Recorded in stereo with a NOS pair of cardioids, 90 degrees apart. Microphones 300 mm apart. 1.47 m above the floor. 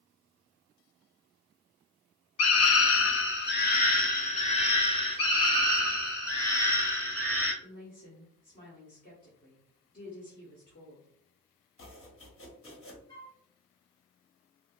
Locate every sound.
2.4 s a scream: 60° left, 0.9 m; by 7.5 s 5° left, 3 m
7.6 s a woman speaking: 30° left, 1.6 m
11.8 s chopping: 45° left, 1.4 m
13.1 s a flute: 15° left, 1.5 m